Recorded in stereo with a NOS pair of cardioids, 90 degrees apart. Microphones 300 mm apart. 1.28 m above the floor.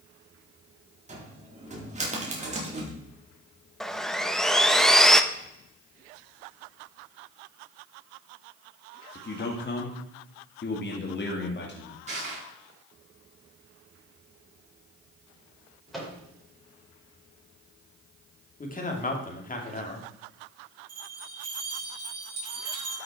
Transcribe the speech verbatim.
If you don't come, he will be in delirium by tomorrow. We cannot mount them in half an hour.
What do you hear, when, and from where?
1.1 s a cupboard door: 25° right, 4 m
3.8 s sawing: straight ahead, 1.0 m
9.2 s a man speaking: 35° left, 2 m
12.1 s crushing: 25° right, 7 m
15.9 s a microwave: straight ahead, 4 m
18.6 s a man speaking: 25° left, 3 m
20.9 s a bell: 55° right, 6 m